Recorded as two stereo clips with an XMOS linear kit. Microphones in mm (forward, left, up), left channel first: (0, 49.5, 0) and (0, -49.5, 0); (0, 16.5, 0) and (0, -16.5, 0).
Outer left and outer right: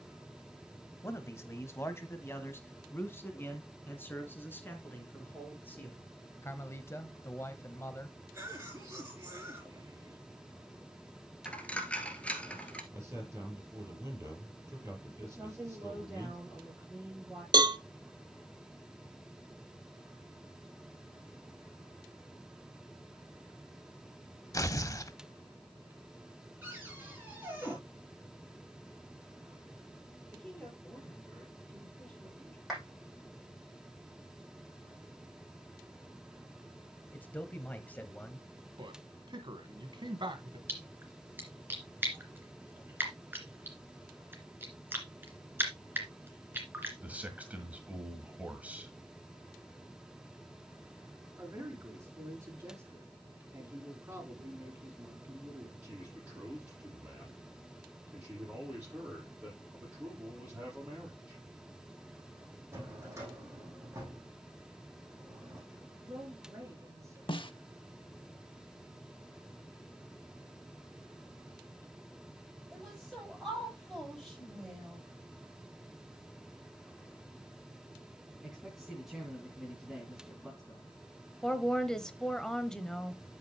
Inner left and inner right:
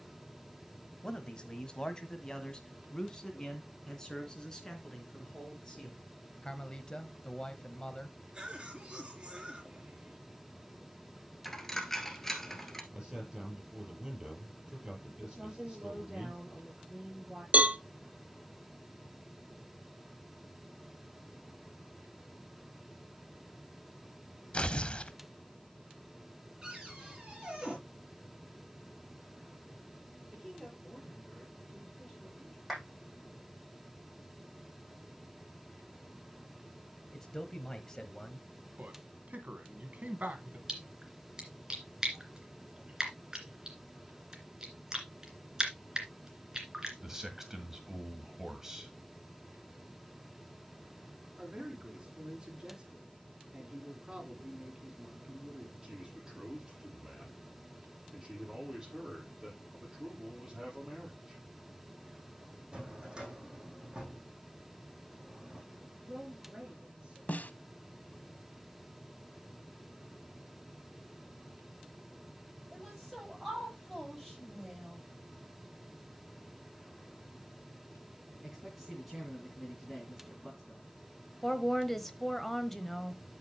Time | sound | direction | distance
1.0 | a man speaking | 30° left (ahead or behind) | 1.2 m
6.4 | a man speaking | 25° left (ahead or behind) | 1.1 m
8.3 | a cough | 30° right (ahead or behind) | 4.5 m
11.4 | a dropped coin | 15° left (ahead or behind) | 1.5 m
12.9 | a man speaking | 25° right (ahead or behind) | 7 m
15.4 | a woman speaking | 5° right (ahead or behind) | 6 m
17.5 | a cowbell | 50° right (ahead or behind) | 0.9 m
24.5 | tearing paper | 35° left (ahead or behind) | 0.6 m
26.6 | a cupboard door | 20° right (ahead or behind) | 4.5 m
30.3 | a man speaking | 5° left (ahead or behind) | 7 m
32.7 | a clap | centre (ahead or behind) | 8 m
37.1 | a man speaking | 15° left (ahead or behind) | 1.1 m
38.8 | a man speaking | 55° right (ahead or behind) | 1.9 m
40.7 | a splash | 20° right (ahead or behind) | 2.5 m
47.0 | a man speaking | 15° right (ahead or behind) | 1.9 m
51.4 | a man speaking | 30° right (ahead or behind) | 3 m
55.8 | a man speaking | 15° right (ahead or behind) | 7.5 m
62.7 | a drawer | 30° right (ahead or behind) | 4.5 m
66.0 | a woman speaking | 30° right (ahead or behind) | 4 m
67.3 | a snare drum | 60° left (ahead or behind) | 0.5 m
72.7 | a woman speaking | centre (ahead or behind) | 8 m
78.4 | a man speaking | 5° right (ahead or behind) | 2.5 m
81.4 | a woman speaking | 5° left (ahead or behind) | 1.0 m